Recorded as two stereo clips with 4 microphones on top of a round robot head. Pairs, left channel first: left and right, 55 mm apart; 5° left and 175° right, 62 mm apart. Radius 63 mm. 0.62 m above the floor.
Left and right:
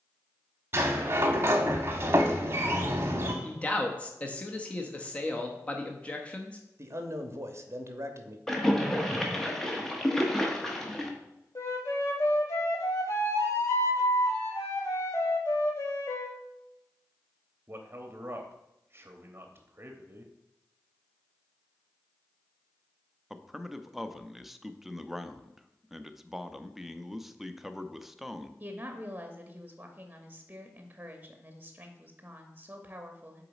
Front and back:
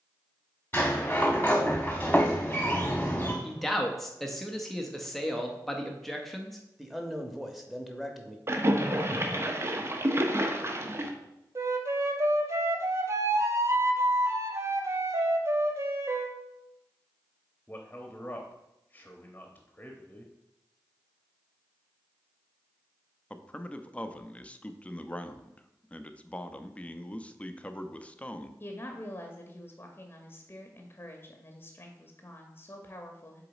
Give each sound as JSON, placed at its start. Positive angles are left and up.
{"t": 0.7, "sound": "a sliding door", "azimuth_deg": -65, "distance_m": 0.5}
{"t": 3.4, "sound": "a man speaking", "azimuth_deg": 90, "distance_m": 0.8}
{"t": 6.8, "sound": "a man speaking", "azimuth_deg": -90, "distance_m": 0.8}
{"t": 8.5, "sound": "a splash", "azimuth_deg": 170, "distance_m": 0.9}
{"t": 11.6, "sound": "a flute", "azimuth_deg": 145, "distance_m": 0.7}
{"t": 17.7, "sound": "a man speaking", "azimuth_deg": -55, "distance_m": 0.8}
{"t": 23.3, "sound": "a man speaking", "azimuth_deg": -10, "distance_m": 0.5}
{"t": 28.6, "sound": "a woman speaking", "azimuth_deg": -35, "distance_m": 0.8}